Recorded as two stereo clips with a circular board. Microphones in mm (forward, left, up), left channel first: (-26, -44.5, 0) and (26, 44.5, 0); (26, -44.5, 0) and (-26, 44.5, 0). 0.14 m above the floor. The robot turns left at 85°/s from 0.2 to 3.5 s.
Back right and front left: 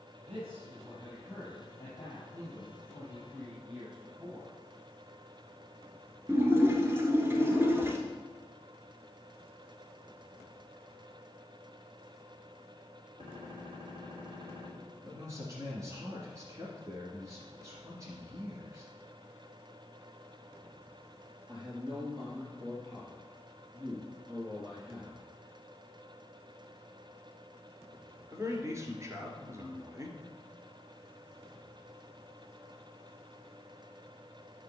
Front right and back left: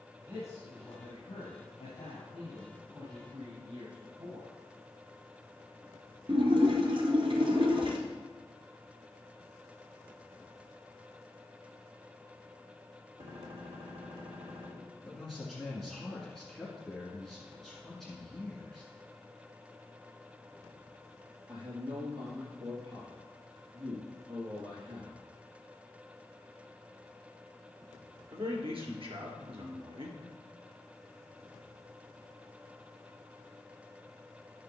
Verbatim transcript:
This is what had occurred at Bath, England, twenty-three years before. But no such man as Hart has kept there these twenty years. I have no mama or papa. You are all I have. A very decent chap with his own money.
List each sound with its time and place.
0.3 s a man speaking: 50° left, 3 m; by 4.5 s 135° left, 3 m
6.3 s a splash: 120° left, 1.3 m
13.2 s a gunshot: 95° left, 4 m
15.1 s a man speaking: 30° left, 1.9 m
21.5 s a man speaking: 90° left, 3.5 m
28.3 s a man speaking: 115° left, 2 m